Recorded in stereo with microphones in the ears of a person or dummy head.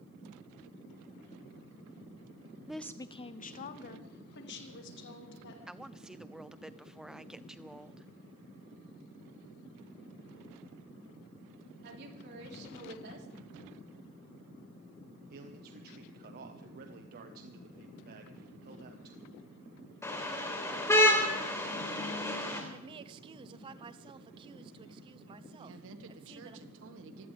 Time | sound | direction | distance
2.7 | a woman speaking | 5° right (ahead or behind) | 0.6 m
5.7 | a woman speaking | 5° right (ahead or behind) | 0.6 m
11.8 | a woman speaking | 55° right (ahead or behind) | 4 m
15.3 | a man speaking | 50° right (ahead or behind) | 1.2 m
20.0 | a car horn | 15° left (ahead or behind) | 3 m
22.7 | a woman speaking | 25° right (ahead or behind) | 0.8 m
25.6 | a woman speaking | 70° right (ahead or behind) | 1.9 m